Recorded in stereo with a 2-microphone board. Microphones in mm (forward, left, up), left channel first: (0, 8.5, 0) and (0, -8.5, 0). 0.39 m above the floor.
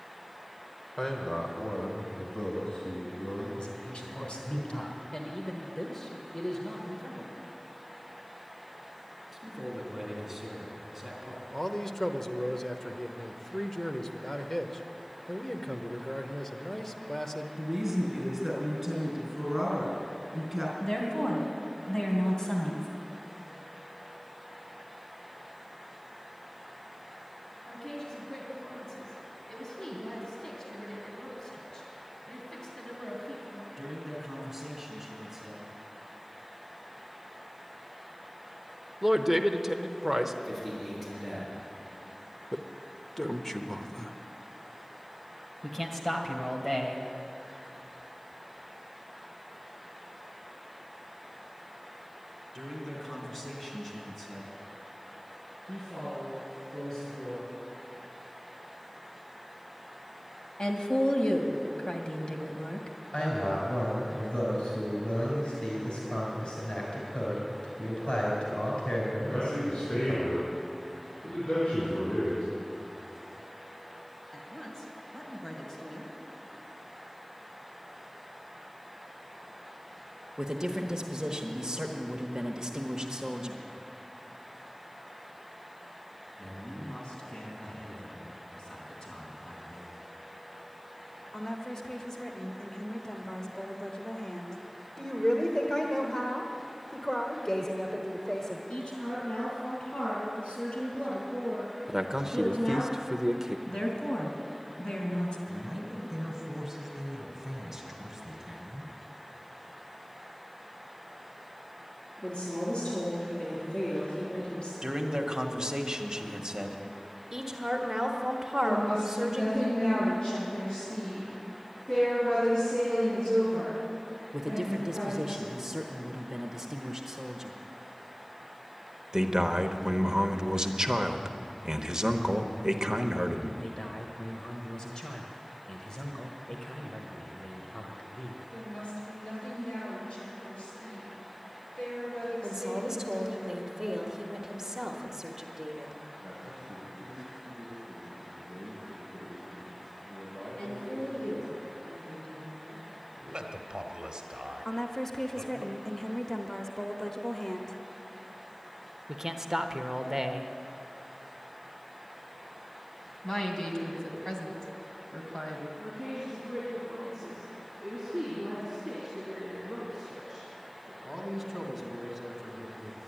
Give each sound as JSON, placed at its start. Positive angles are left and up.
{"t": 1.0, "sound": "a man speaking", "side_deg": 25, "distance_m": 1.2}
{"t": 3.6, "sound": "a man speaking", "side_deg": 70, "distance_m": 3.5}
{"t": 5.1, "sound": "a man speaking", "side_deg": 25, "distance_m": 1.4}
{"t": 9.3, "sound": "a man speaking", "side_deg": 0, "distance_m": 3.5}
{"t": 11.5, "sound": "a man speaking", "side_deg": 20, "distance_m": 0.9}
{"t": 17.6, "sound": "a woman speaking", "side_deg": -15, "distance_m": 4.5}
{"t": 20.8, "sound": "a woman speaking", "side_deg": 40, "distance_m": 2.5}
{"t": 27.6, "sound": "a woman speaking", "side_deg": 35, "distance_m": 3.0}
{"t": 33.8, "sound": "a man speaking", "side_deg": -10, "distance_m": 4.5}
{"t": 39.0, "sound": "a woman speaking", "side_deg": -15, "distance_m": 0.8}
{"t": 40.4, "sound": "a man speaking", "side_deg": 15, "distance_m": 7.0}
{"t": 42.5, "sound": "a man speaking", "side_deg": 20, "distance_m": 0.8}
{"t": 45.6, "sound": "a man speaking", "side_deg": 10, "distance_m": 1.9}
{"t": 52.5, "sound": "a man speaking", "side_deg": 20, "distance_m": 3.5}
{"t": 55.7, "sound": "a woman speaking", "side_deg": 35, "distance_m": 5.5}
{"t": 60.6, "sound": "a woman speaking", "side_deg": 55, "distance_m": 1.8}
{"t": 63.1, "sound": "a man speaking", "side_deg": 65, "distance_m": 3.0}
{"t": 69.2, "sound": "a man speaking", "side_deg": 75, "distance_m": 5.0}
{"t": 74.3, "sound": "a woman speaking", "side_deg": 20, "distance_m": 3.5}
{"t": 80.4, "sound": "a man speaking", "side_deg": -30, "distance_m": 1.1}
{"t": 86.4, "sound": "a man speaking", "side_deg": 55, "distance_m": 4.0}
{"t": 91.3, "sound": "a woman speaking", "side_deg": 30, "distance_m": 1.5}
{"t": 95.0, "sound": "a woman speaking", "side_deg": 30, "distance_m": 1.4}
{"t": 98.7, "sound": "a woman speaking", "side_deg": 70, "distance_m": 5.0}
{"t": 101.9, "sound": "a man speaking", "side_deg": -25, "distance_m": 0.9}
{"t": 103.7, "sound": "a woman speaking", "side_deg": 55, "distance_m": 2.5}
{"t": 105.5, "sound": "a man speaking", "side_deg": -20, "distance_m": 2.5}
{"t": 112.2, "sound": "a woman speaking", "side_deg": 70, "distance_m": 4.5}
{"t": 114.8, "sound": "a man speaking", "side_deg": -40, "distance_m": 1.5}
{"t": 117.3, "sound": "a woman speaking", "side_deg": -25, "distance_m": 1.5}
{"t": 118.6, "sound": "a woman speaking", "side_deg": 45, "distance_m": 6.5}
{"t": 124.3, "sound": "a man speaking", "side_deg": -20, "distance_m": 1.0}
{"t": 129.1, "sound": "a man speaking", "side_deg": -40, "distance_m": 0.9}
{"t": 133.6, "sound": "a man speaking", "side_deg": 40, "distance_m": 1.3}
{"t": 138.5, "sound": "a woman speaking", "side_deg": 75, "distance_m": 5.5}
{"t": 142.4, "sound": "a woman speaking", "side_deg": -30, "distance_m": 1.4}
{"t": 146.2, "sound": "a man speaking", "side_deg": 20, "distance_m": 5.0}
{"t": 150.6, "sound": "a woman speaking", "side_deg": 75, "distance_m": 4.5}
{"t": 153.2, "sound": "a man speaking", "side_deg": -55, "distance_m": 1.4}
{"t": 154.7, "sound": "a woman speaking", "side_deg": 20, "distance_m": 1.0}
{"t": 159.1, "sound": "a man speaking", "side_deg": -25, "distance_m": 0.8}
{"t": 163.2, "sound": "a woman speaking", "side_deg": 35, "distance_m": 2.0}
{"t": 165.8, "sound": "a woman speaking", "side_deg": 0, "distance_m": 3.0}
{"t": 171.0, "sound": "a man speaking", "side_deg": 0, "distance_m": 2.5}